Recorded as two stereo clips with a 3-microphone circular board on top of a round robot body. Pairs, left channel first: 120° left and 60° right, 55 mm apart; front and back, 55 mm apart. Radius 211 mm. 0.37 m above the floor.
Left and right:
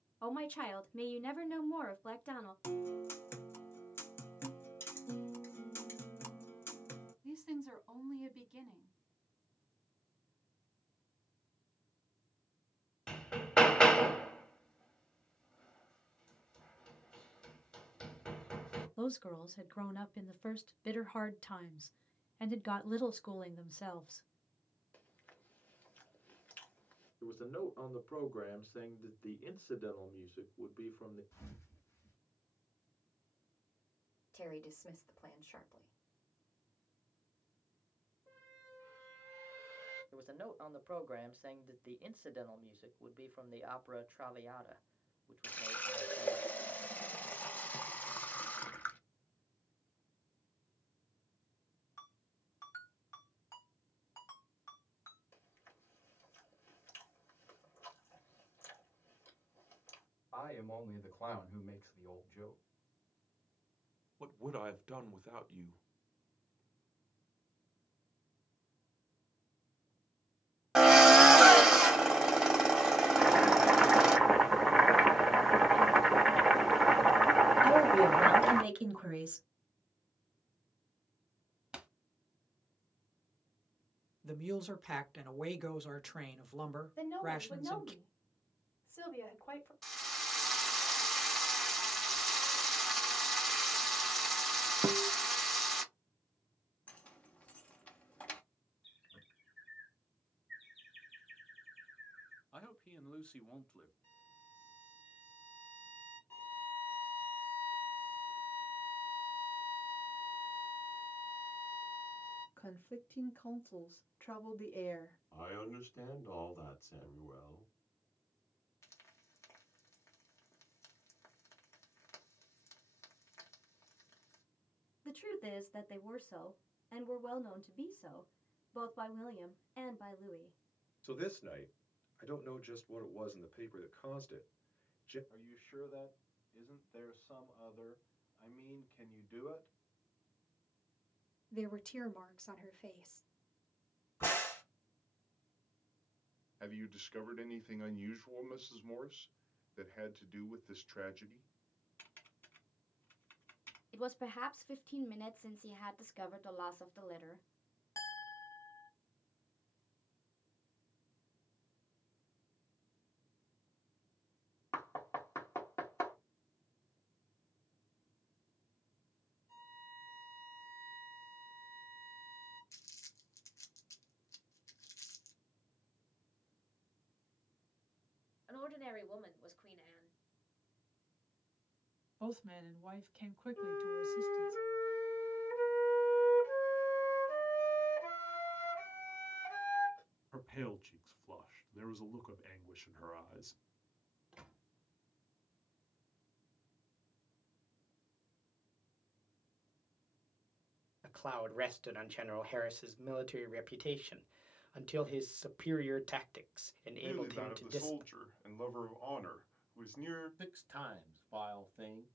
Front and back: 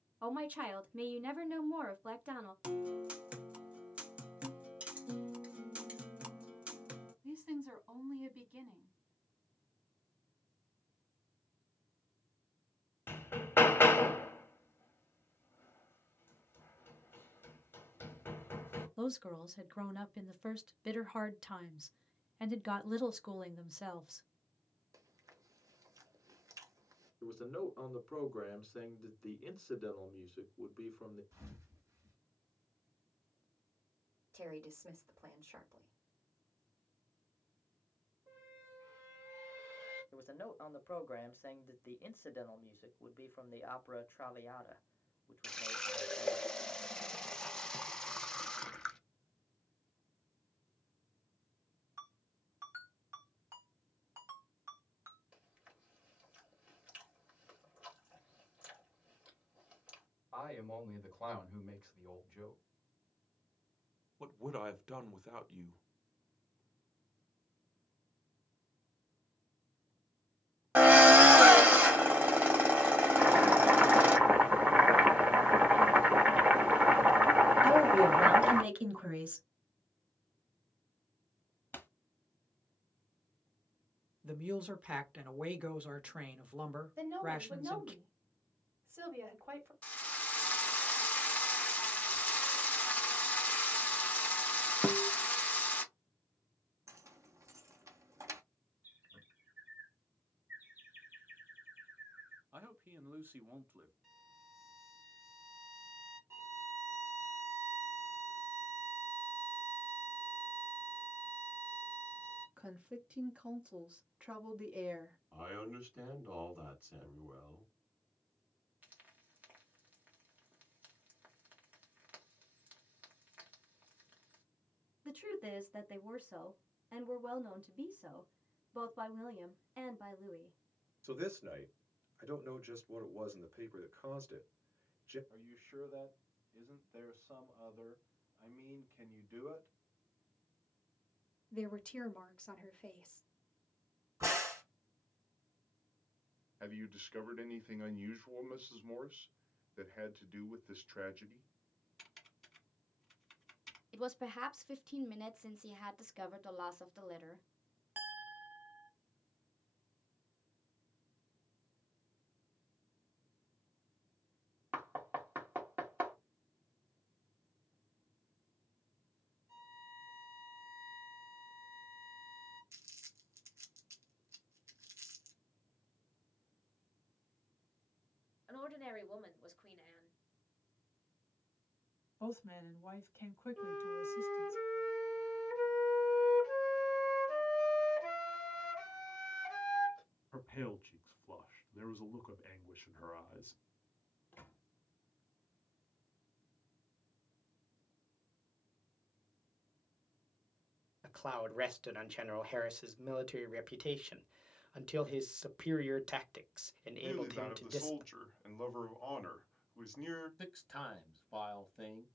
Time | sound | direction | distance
0.2 | a woman speaking | 150° left | 1.2 m
2.6 | a guitar | 125° left | 1.1 m
7.2 | a woman speaking | 130° right | 1.8 m
13.1 | hammering | 50° left | 0.9 m
19.0 | a woman speaking | 120° left | 0.8 m
24.9 | chewing | straight behind | 0.6 m
27.2 | a man speaking | 90° left | 1.9 m
31.3 | a thud | 150° left | 1.4 m
34.3 | a woman speaking | 155° left | 1.9 m
38.3 | a squeak | 155° left | 0.6 m
40.1 | a man speaking | 15° right | 0.9 m
45.4 | a running tap | 75° left | 0.7 m
52.0 | a ringtone | 150° left | 1.8 m
55.3 | chewing | 120° left | 2.0 m
60.3 | a man speaking | 110° left | 2.0 m
64.2 | a man speaking | 110° right | 0.9 m
70.8 | a drill | 140° right | 1.7 m
73.2 | chopping | 140° right | 1.2 m
77.6 | a woman speaking | 120° right | 1.6 m
81.7 | a pop | straight ahead | 1.5 m
84.2 | a man speaking | 135° right | 1.1 m
87.0 | a woman speaking | 155° left | 2 m
89.8 | a drill | 40° left | 1.3 m
94.8 | a guitar | 80° right | 0.5 m
96.9 | keys jangling | 175° right | 1.0 m
98.8 | a bird | 155° right | 1.7 m
102.5 | a man speaking | straight behind | 1.0 m
104.0 | a violin | 95° left | 2 m
106.3 | a violin | 165° left | 1.3 m
112.6 | a woman speaking | 125° left | 1.3 m
115.3 | a man speaking | 125° left | 2 m
118.8 | frying | 130° left | 1.4 m
125.0 | a woman speaking | 145° left | 1.5 m
131.0 | a man speaking | 170° left | 1.4 m
135.3 | a man speaking | 170° left | 1.9 m
141.5 | a woman speaking | 60° left | 1.2 m
144.2 | a crack | 160° left | 2.0 m
146.6 | a man speaking | 130° right | 1.1 m
152.0 | typing on a keyboard | 90° left | 1.9 m
153.9 | a woman speaking | 120° left | 0.9 m
158.0 | a clink | 130° left | 0.6 m
164.7 | knocking | 135° left | 1.6 m
169.5 | a violin | 150° left | 1.5 m
172.7 | crumpling | 145° left | 0.5 m
178.5 | a woman speaking | 65° left | 1.4 m
182.2 | a woman speaking | 5° left | 1.3 m
183.6 | a flute | 85° left | 1.4 m
190.3 | a man speaking | 25° left | 1.4 m
194.3 | a microwave | 5° left | 0.7 m
201.0 | a man speaking | 110° right | 0.9 m
207.0 | a man speaking | 85° left | 1.4 m
210.4 | a man speaking | 85° right | 1.1 m